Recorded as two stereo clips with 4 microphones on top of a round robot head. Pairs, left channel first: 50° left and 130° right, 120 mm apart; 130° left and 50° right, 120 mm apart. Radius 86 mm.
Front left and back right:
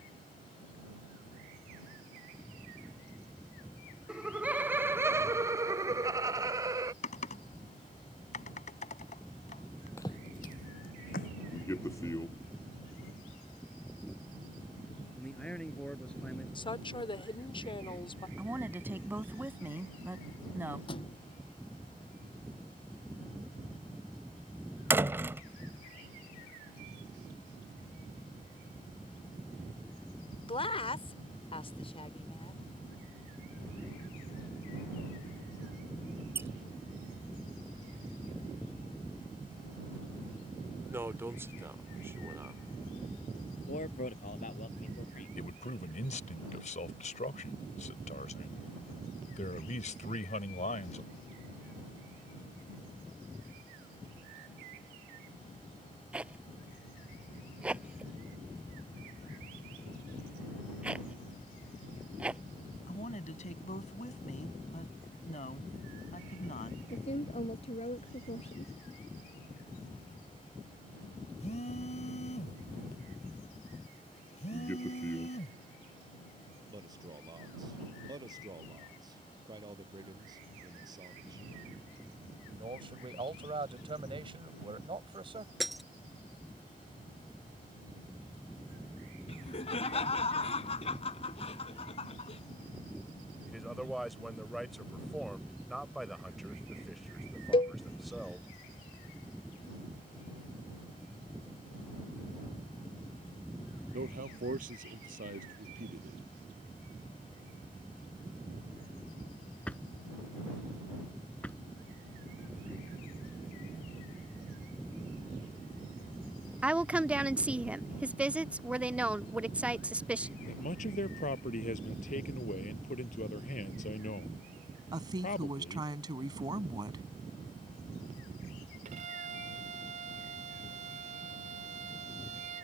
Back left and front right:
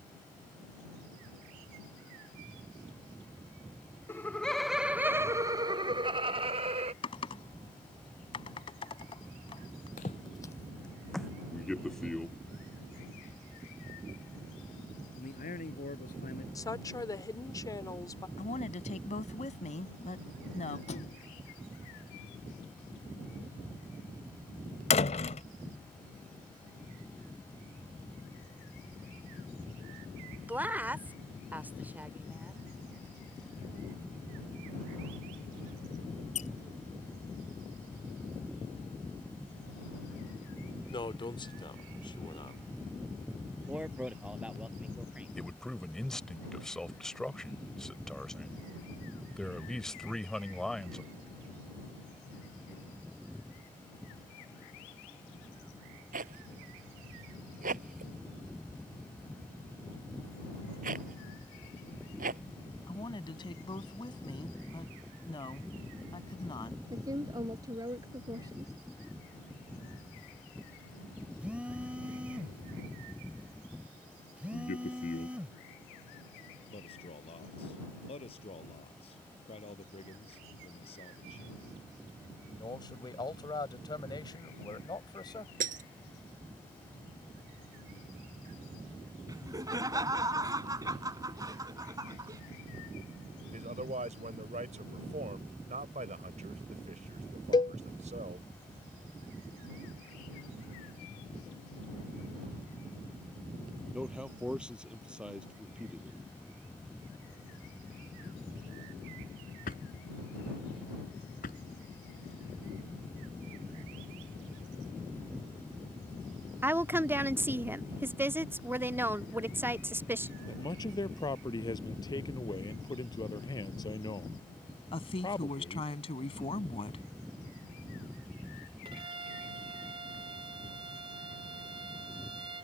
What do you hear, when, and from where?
4.1 s laughter: 155° left; by 6.9 s 70° right
7.0 s typing on a keyboard: 80° left
10.0 s footsteps: 120° left; by 11.3 s 40° left
11.5 s a man speaking: 50° left
15.2 s a man speaking: 135° left
16.6 s a woman speaking: 80° left
18.4 s a woman speaking: 155° left
20.9 s a thud: 100° left
24.9 s a door slam: 160° left
30.5 s a woman speaking: 25° left
36.4 s a squeak: 160° left
40.9 s a man speaking: 165° left
43.7 s a man speaking: 30° left
45.4 s a man speaking: 45° left
56.1 s a zipper: 50° right
62.9 s a woman speaking: 75° left
66.9 s a woman speaking: 10° left
71.4 s a phone buzzing: 30° left
74.5 s a man speaking: 125° left
76.7 s a man speaking: 170° left
82.6 s a man speaking: 175° right
85.6 s breaking glass: 40° right
89.3 s laughter: 10° left
93.5 s a man speaking: 40° right
97.5 s a cowbell: 80° left
103.9 s a man speaking: 135° right
109.7 s a drawer: 130° left
116.6 s a woman speaking: 70° right
120.5 s a man speaking: 70° left
124.9 s a woman speaking: 175° left
128.8 s a violin: 100° right